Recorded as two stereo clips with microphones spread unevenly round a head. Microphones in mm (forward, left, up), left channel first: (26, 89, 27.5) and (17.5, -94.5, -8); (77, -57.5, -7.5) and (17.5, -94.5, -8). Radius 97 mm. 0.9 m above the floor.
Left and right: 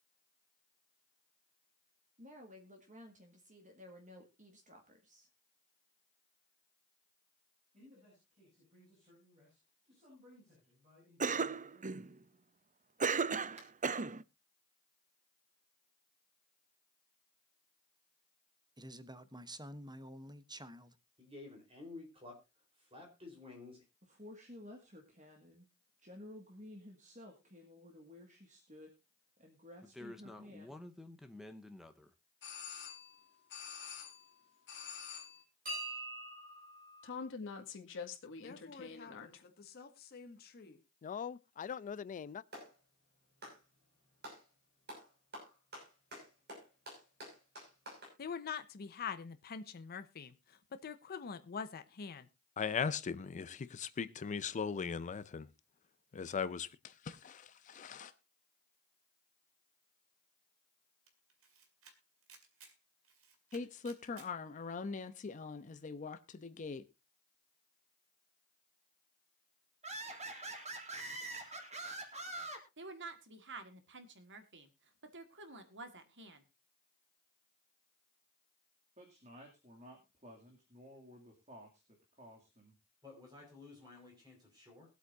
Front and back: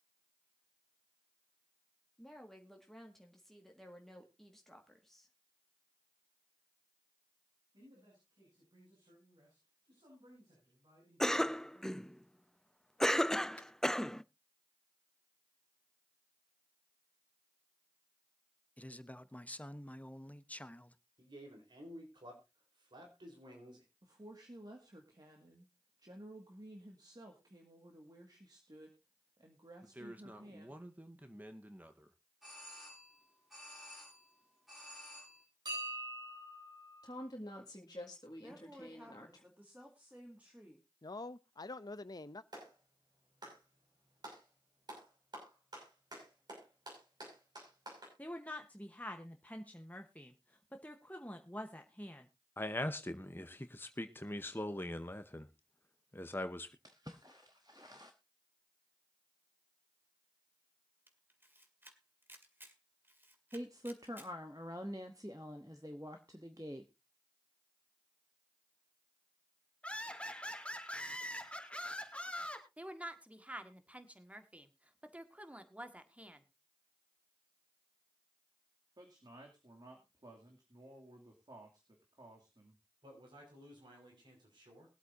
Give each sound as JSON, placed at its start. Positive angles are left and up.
{"t": 2.2, "sound": "a woman speaking", "azimuth_deg": -55, "distance_m": 1.8}
{"t": 7.7, "sound": "a man speaking", "azimuth_deg": -150, "distance_m": 9.0}
{"t": 11.2, "sound": "a cough", "azimuth_deg": -50, "distance_m": 0.5}
{"t": 13.6, "sound": "a finger snap", "azimuth_deg": -40, "distance_m": 3.5}
{"t": 18.8, "sound": "a man speaking", "azimuth_deg": -35, "distance_m": 0.9}
{"t": 21.2, "sound": "a man speaking", "azimuth_deg": -155, "distance_m": 4.0}
{"t": 24.0, "sound": "a woman speaking", "azimuth_deg": -135, "distance_m": 1.8}
{"t": 29.8, "sound": "a man speaking", "azimuth_deg": -150, "distance_m": 0.9}
{"t": 32.4, "sound": "a doorbell", "azimuth_deg": 125, "distance_m": 3.0}
{"t": 35.6, "sound": "a bell", "azimuth_deg": -140, "distance_m": 8.5}
{"t": 37.0, "sound": "a woman speaking", "azimuth_deg": 75, "distance_m": 1.8}
{"t": 38.4, "sound": "a woman speaking", "azimuth_deg": 130, "distance_m": 1.7}
{"t": 41.0, "sound": "a man speaking", "azimuth_deg": 40, "distance_m": 0.5}
{"t": 42.5, "sound": "a clap", "azimuth_deg": -130, "distance_m": 6.0}
{"t": 48.2, "sound": "a woman speaking", "azimuth_deg": 95, "distance_m": 0.9}
{"t": 52.6, "sound": "a man speaking", "azimuth_deg": 60, "distance_m": 0.7}
{"t": 56.9, "sound": "a splash", "azimuth_deg": 145, "distance_m": 0.7}
{"t": 61.1, "sound": "a camera shutter", "azimuth_deg": -85, "distance_m": 2.0}
{"t": 63.5, "sound": "a woman speaking", "azimuth_deg": 145, "distance_m": 0.8}
{"t": 69.8, "sound": "laughter", "azimuth_deg": -40, "distance_m": 3.5}
{"t": 72.8, "sound": "a woman speaking", "azimuth_deg": -75, "distance_m": 1.8}
{"t": 79.0, "sound": "a man speaking", "azimuth_deg": -140, "distance_m": 2.5}
{"t": 83.0, "sound": "a man speaking", "azimuth_deg": -165, "distance_m": 5.5}